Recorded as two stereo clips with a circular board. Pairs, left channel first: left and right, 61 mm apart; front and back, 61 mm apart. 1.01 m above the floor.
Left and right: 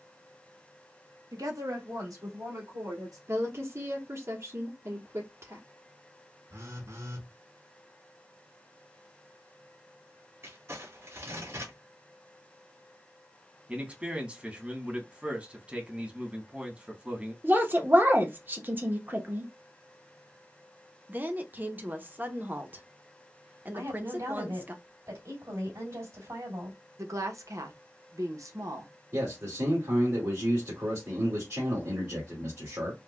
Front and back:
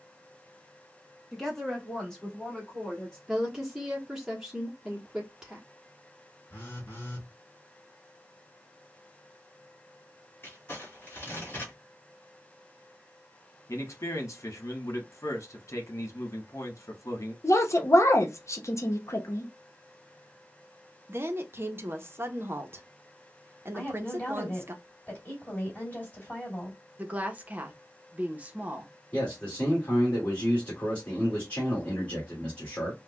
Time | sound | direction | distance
1.3 | a woman speaking | 85° right | 0.9 m
3.3 | a woman speaking | 95° right | 1.1 m
6.5 | a phone buzzing | 55° right | 2.5 m
10.4 | crumpling | 55° right | 2 m
13.7 | a man speaking | 25° right | 1.3 m
17.4 | a woman speaking | 35° right | 0.9 m
21.1 | a woman speaking | 145° right | 0.7 m
23.7 | a woman speaking | 65° right | 3 m
27.0 | a woman speaking | 115° right | 0.9 m
29.1 | a man speaking | 65° right | 2 m